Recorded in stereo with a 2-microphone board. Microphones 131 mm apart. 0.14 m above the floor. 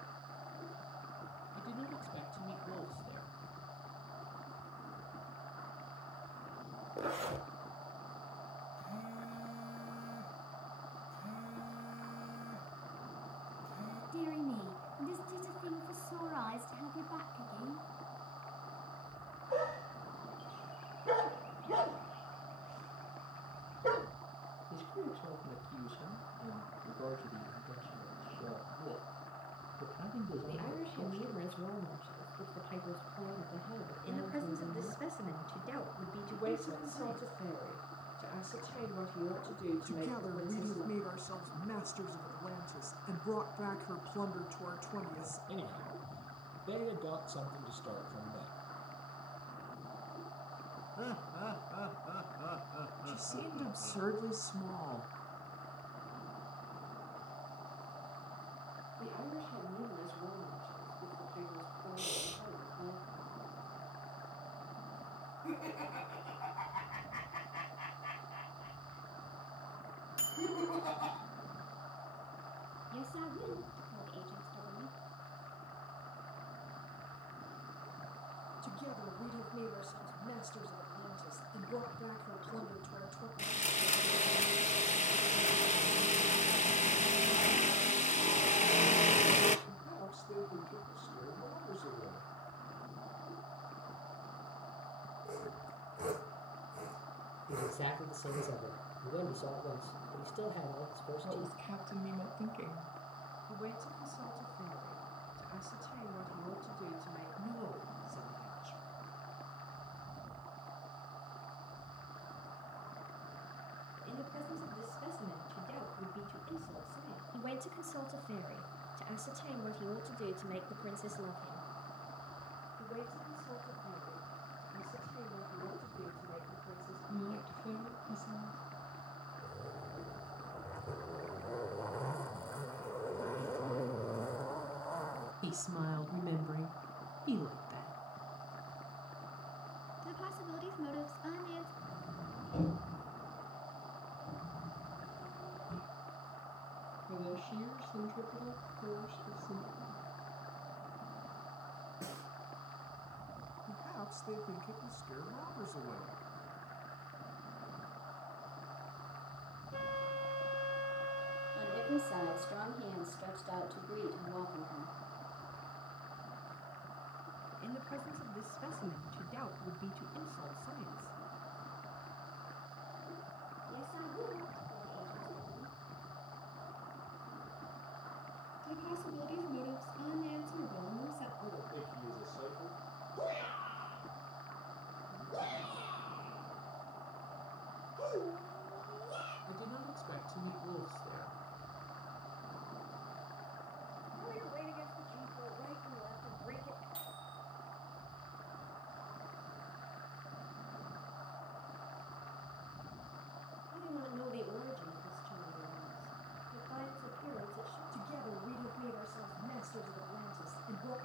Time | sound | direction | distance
1.5 | a woman speaking | 45° left (ahead or behind) | 2 m
7.0 | a zipper | 55° right (ahead or behind) | 2 m
8.8 | a phone buzzing | 55° right (ahead or behind) | 3.5 m
14.1 | a woman speaking | 15° right (ahead or behind) | 1.2 m
19.5 | a dog barking | 65° right (ahead or behind) | 1.8 m
24.7 | a man speaking | 70° right (ahead or behind) | 3 m
30.5 | a woman speaking | 10° left (ahead or behind) | 3.5 m
34.0 | a woman speaking | 5° right (ahead or behind) | 2 m
36.3 | a man speaking | 10° left (ahead or behind) | 4 m
39.9 | a woman speaking | 20° left (ahead or behind) | 1.1 m
45.5 | a man speaking | 45° right (ahead or behind) | 1.6 m
51.0 | laughter | 20° left (ahead or behind) | 1.0 m
53.1 | a woman speaking | 20° left (ahead or behind) | 1.2 m
59.0 | a woman speaking | 75° right (ahead or behind) | 6.5 m
62.0 | breathing | 70° left (ahead or behind) | 1.4 m
65.4 | laughter | 35° left (ahead or behind) | 7.5 m
70.2 | a microwave | 20° right (ahead or behind) | 1.2 m
72.9 | a woman speaking | 45° right (ahead or behind) | 2 m
78.6 | a woman speaking | 40° left (ahead or behind) | 2.5 m
83.4 | sawing | 65° left (ahead or behind) | 0.8 m
89.7 | a man speaking | 50° left (ahead or behind) | 5 m
95.2 | sawing | 75° right (ahead or behind) | 6.5 m
97.5 | a man speaking | 50° left (ahead or behind) | 2 m
101.2 | a woman speaking | 65° right (ahead or behind) | 3 m
103.5 | a man speaking | 30° right (ahead or behind) | 1.8 m
107.4 | a woman speaking | 65° right (ahead or behind) | 3 m
114.0 | a woman speaking | 60° right (ahead or behind) | 3.5 m
117.3 | a man speaking | 55° right (ahead or behind) | 1.7 m
122.8 | a man speaking | 35° left (ahead or behind) | 5.5 m
127.1 | a woman speaking | 5° left (ahead or behind) | 4.5 m
129.4 | a zipper | 15° left (ahead or behind) | 0.9 m
135.4 | a woman speaking | 25° right (ahead or behind) | 1.1 m
140.0 | a woman speaking | 5° left (ahead or behind) | 1.5 m
141.8 | a sliding door | 65° left (ahead or behind) | 4.5 m
147.1 | a woman speaking | 55° right (ahead or behind) | 2.5 m
152.0 | a snare drum | 20° right (ahead or behind) | 2.5 m
153.7 | a man speaking | 20° left (ahead or behind) | 1.1 m
159.7 | a flute | 70° right (ahead or behind) | 1.1 m
161.6 | a woman speaking | 45° right (ahead or behind) | 4.5 m
167.5 | a woman speaking | 10° left (ahead or behind) | 1.1 m
173.7 | a woman speaking | 30° right (ahead or behind) | 3 m
178.6 | a woman speaking | 60° left (ahead or behind) | 3 m
181.4 | a man speaking | 25° left (ahead or behind) | 5 m
183.2 | a shout | 35° left (ahead or behind) | 1.9 m
189.5 | a woman speaking | 30° left (ahead or behind) | 1.6 m
194.2 | a woman speaking | 10° right (ahead or behind) | 3 m
196.9 | a microwave | 40° right (ahead or behind) | 3.5 m
203.7 | a woman speaking | 65° right (ahead or behind) | 4 m
207.9 | a woman speaking | 60° right (ahead or behind) | 2.5 m